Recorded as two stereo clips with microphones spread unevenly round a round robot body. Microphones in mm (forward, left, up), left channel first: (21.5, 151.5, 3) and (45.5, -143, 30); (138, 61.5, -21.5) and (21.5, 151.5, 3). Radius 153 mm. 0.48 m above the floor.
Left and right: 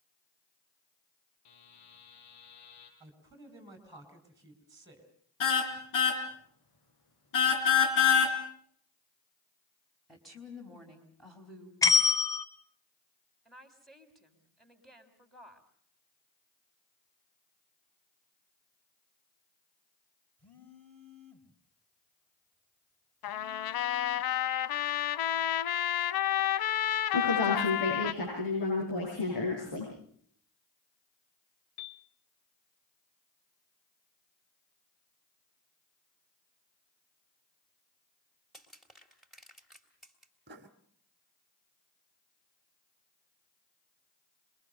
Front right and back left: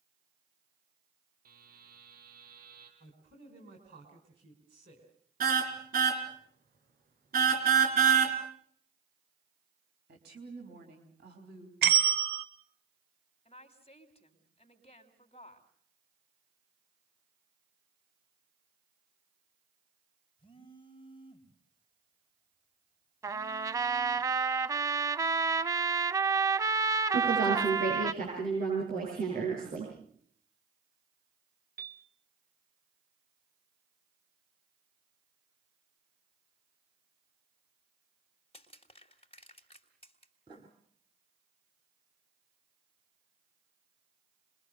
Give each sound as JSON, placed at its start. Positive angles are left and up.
{"t": 1.4, "sound": "a buzzer", "azimuth_deg": 130, "distance_m": 4.0}
{"t": 3.0, "sound": "a man speaking", "azimuth_deg": -165, "distance_m": 4.0}
{"t": 5.4, "sound": "a car horn", "azimuth_deg": 125, "distance_m": 4.0}
{"t": 10.1, "sound": "a woman speaking", "azimuth_deg": -175, "distance_m": 4.0}
{"t": 11.8, "sound": "a bell", "azimuth_deg": 175, "distance_m": 0.6}
{"t": 13.4, "sound": "a woman speaking", "azimuth_deg": 5, "distance_m": 3.0}
{"t": 20.4, "sound": "a phone buzzing", "azimuth_deg": 10, "distance_m": 3.0}
{"t": 23.2, "sound": "a trumpet", "azimuth_deg": 75, "distance_m": 0.9}
{"t": 27.1, "sound": "a woman speaking", "azimuth_deg": 120, "distance_m": 8.0}
{"t": 31.8, "sound": "a piano", "azimuth_deg": 120, "distance_m": 1.3}
{"t": 38.5, "sound": "crushing", "azimuth_deg": 5, "distance_m": 3.5}
{"t": 40.5, "sound": "writing", "azimuth_deg": -145, "distance_m": 1.5}